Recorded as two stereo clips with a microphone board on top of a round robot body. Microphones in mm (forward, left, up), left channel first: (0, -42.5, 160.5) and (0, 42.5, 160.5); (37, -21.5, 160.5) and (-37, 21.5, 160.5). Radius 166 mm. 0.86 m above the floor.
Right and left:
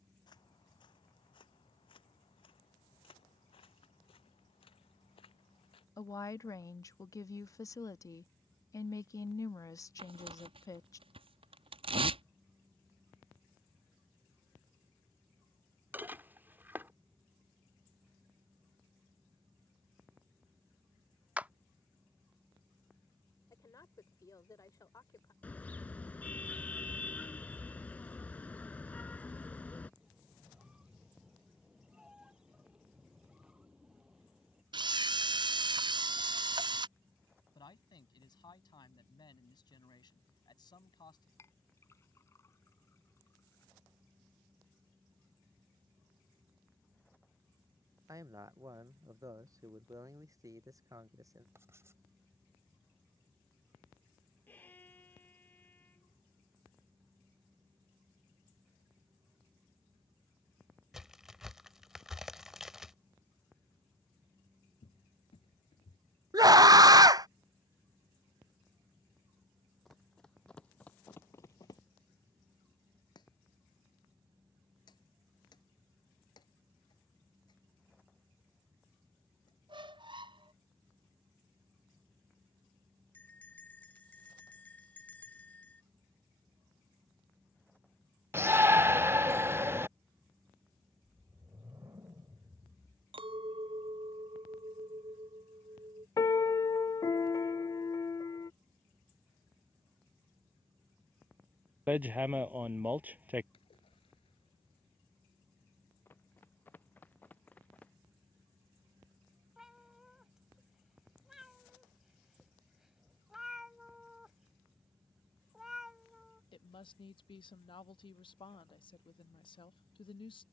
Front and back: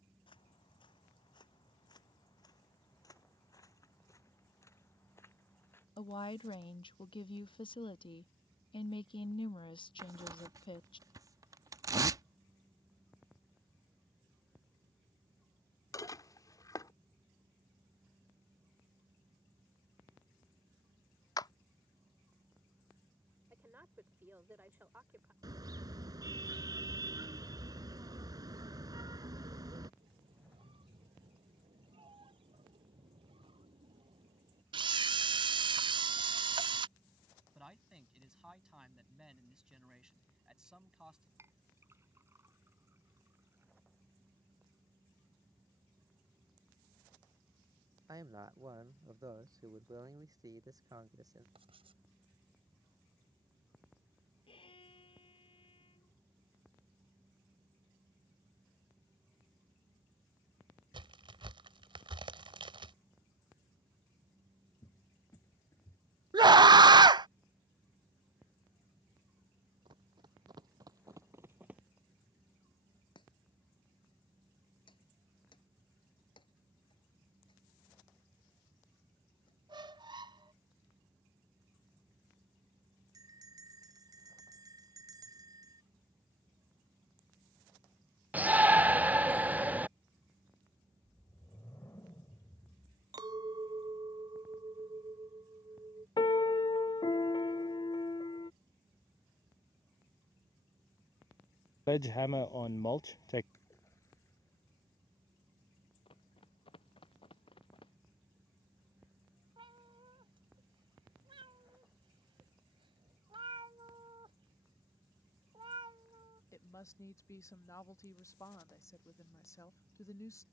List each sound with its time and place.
0.3 s footsteps: 55° right; by 5.9 s 95° right
6.0 s a woman speaking: 40° right
10.0 s tearing paper: 100° left
15.9 s dishes clattering: 20° left
21.4 s a clap: 15° left
23.5 s a woman speaking: 140° right
25.4 s a car horn: 165° right
30.0 s a squeak: 170° left
34.7 s a camera shutter: 125° left
37.5 s a man speaking: 130° right
41.4 s a clink: 150° right
48.1 s a man speaking: 125° left
51.5 s writing: 150° left
54.5 s a violin: 20° right
60.9 s a crack: 175° left
64.8 s a cupboard door: 90° right
66.3 s a scream: 125° left
69.8 s running footsteps: straight behind; by 71.8 s 130° right
73.2 s chopping: 55° right
79.7 s a squeak: 115° left
83.1 s a bell: 165° right
88.3 s a shout: 100° left
91.0 s a whoosh: 30° left
93.1 s a clink: 110° left
96.2 s a piano: 45° right
101.9 s hammering: 20° left
103.5 s a splash: 85° right
106.0 s running footsteps: 25° right; by 107.9 s 15° right
109.6 s a cat meowing: 175° left
116.5 s a woman speaking: 85° right